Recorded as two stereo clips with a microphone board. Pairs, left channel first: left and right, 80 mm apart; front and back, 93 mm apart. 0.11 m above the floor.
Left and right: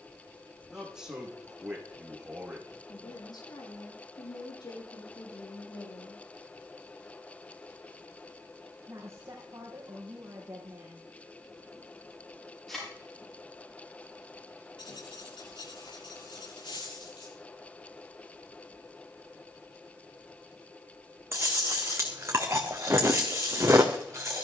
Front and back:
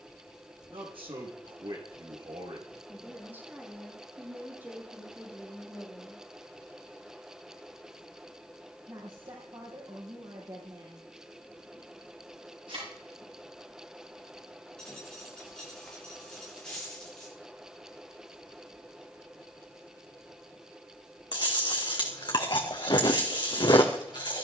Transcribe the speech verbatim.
Not so quick, you horrid. As I was tired, he meditatively leaned lower. Not a stepfather, or you are a dead man.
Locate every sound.
0.7 s a man speaking: 170° right, 5 m
2.9 s a woman speaking: 110° left, 5.5 m
8.9 s a woman speaking: 145° right, 4.5 m
12.7 s a thud: 175° left, 8 m
14.8 s a dropped coin: 80° left, 8 m
21.3 s chewing: 35° right, 2.5 m